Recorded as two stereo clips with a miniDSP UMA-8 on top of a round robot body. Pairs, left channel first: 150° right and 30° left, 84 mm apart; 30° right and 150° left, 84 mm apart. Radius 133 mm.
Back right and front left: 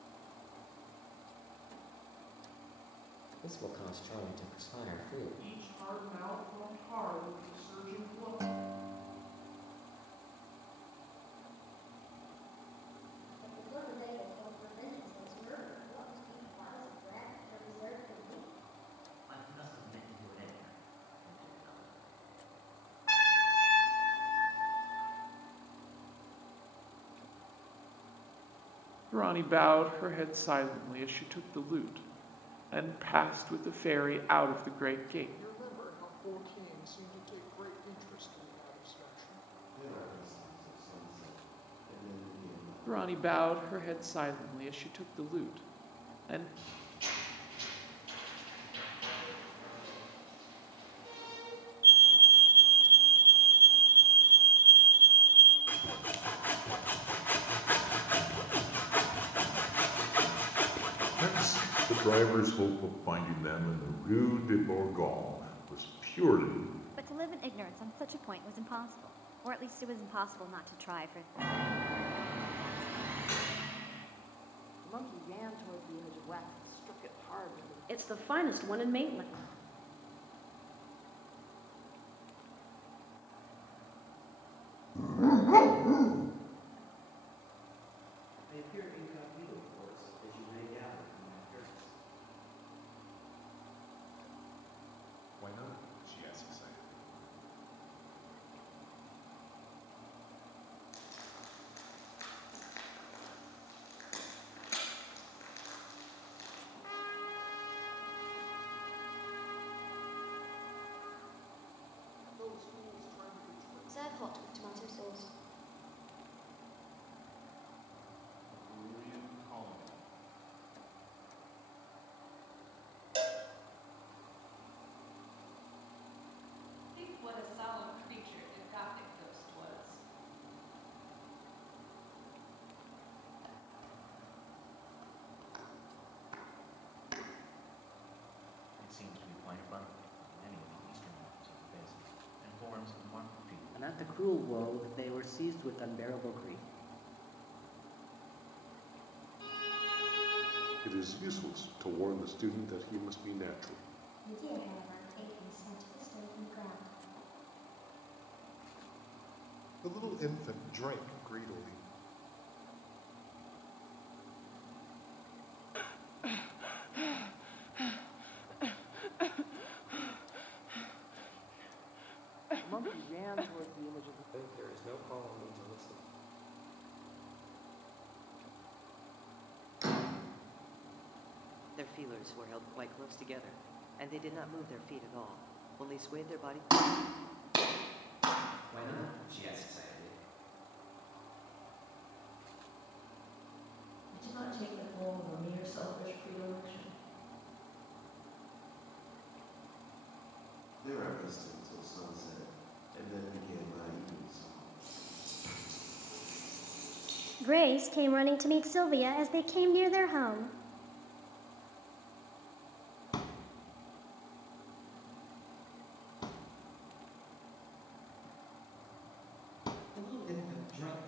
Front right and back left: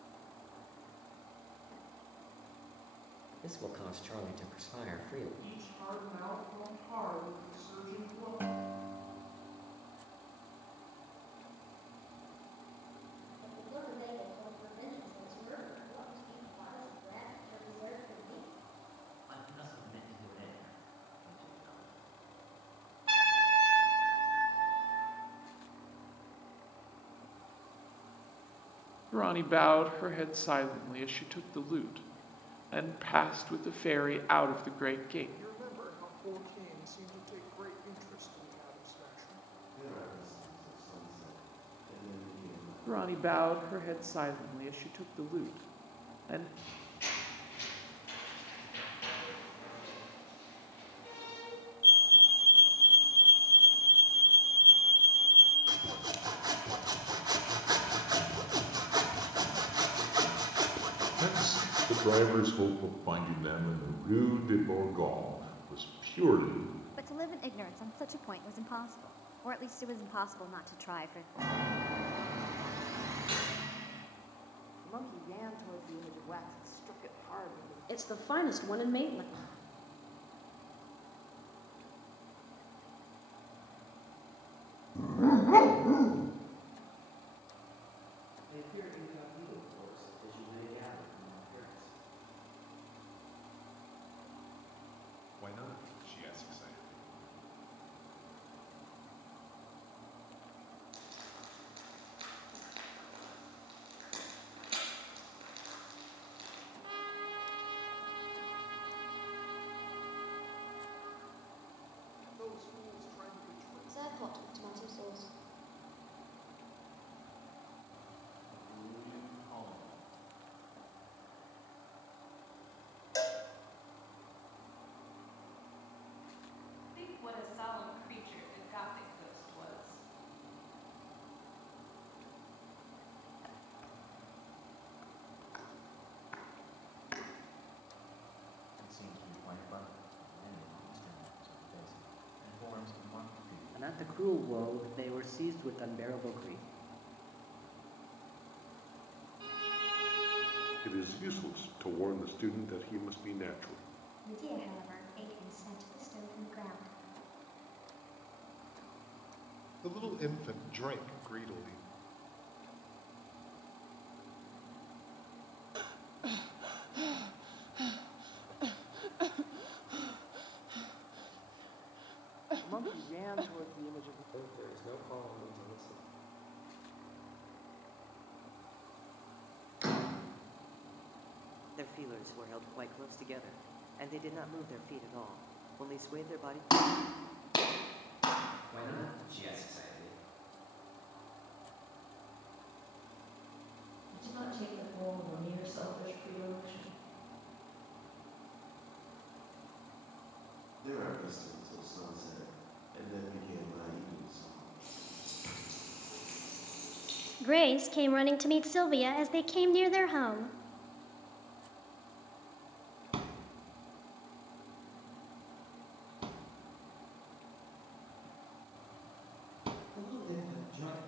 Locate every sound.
3.4 s a man speaking: 130° right, 2.5 m
5.4 s a woman speaking: 100° left, 5 m
8.4 s a guitar: 80° left, 0.7 m
13.4 s a woman speaking: 165° left, 7.5 m
19.3 s a man speaking: 90° left, 7.5 m
23.1 s a trumpet: 155° left, 4 m
29.1 s a woman speaking: 25° left, 1.0 m
35.4 s a woman speaking: 160° right, 2.0 m
39.8 s a man speaking: 55° left, 4.5 m
42.9 s a woman speaking: 115° left, 0.9 m
46.6 s a squeak: 35° left, 8.5 m
51.8 s a fire alarm: straight ahead, 2.5 m
55.7 s sawing: 150° left, 1.8 m
61.2 s a man speaking: 160° left, 1.6 m
67.0 s a woman speaking: 10° right, 0.8 m
71.3 s a chime: 95° left, 1.6 m
73.2 s dripping: 150° left, 6.5 m
74.8 s a woman speaking: 85° right, 1.7 m
77.9 s a woman speaking: 30° right, 1.3 m
79.3 s knocking: 150° left, 5 m
85.0 s a dog barking: 95° right, 1.0 m
88.5 s a man speaking: 150° left, 9 m
95.4 s a man speaking: 110° right, 2.5 m
100.9 s frying: 155° left, 4.5 m
106.8 s a trumpet: 160° left, 1.9 m
112.4 s a woman speaking: 60° left, 2.5 m
113.9 s a woman speaking: 125° left, 2.5 m
118.5 s a man speaking: 45° right, 3 m
123.2 s a cowbell: 20° left, 1.1 m
127.0 s a woman speaking: 35° left, 4.5 m
133.4 s dishes clattering: 40° left, 2 m
138.8 s a man speaking: 65° right, 2.5 m
143.8 s a man speaking: straight behind, 1.6 m
149.4 s a violin: straight behind, 2.5 m
150.8 s a man speaking: 25° left, 1.4 m
154.2 s a woman speaking: 120° right, 4 m
159.8 s a man speaking: 105° right, 1.5 m
165.8 s breathing: 140° left, 0.5 m
172.6 s a woman speaking: 90° right, 1.0 m
174.3 s a man speaking: 60° right, 1.9 m
179.8 s a door slam: 80° left, 4.5 m
181.8 s a man speaking: 100° left, 1.2 m
186.7 s a clap: 5° left, 3.5 m
188.7 s a man speaking: 90° left, 7.5 m
194.1 s a woman speaking: 165° left, 6 m
200.8 s a man speaking: 170° left, 7 m
204.8 s a running tap: 45° left, 7.5 m
207.4 s a woman speaking: 50° left, 1.0 m
213.1 s a thud: 170° left, 0.8 m
219.9 s a man speaking: 135° left, 8 m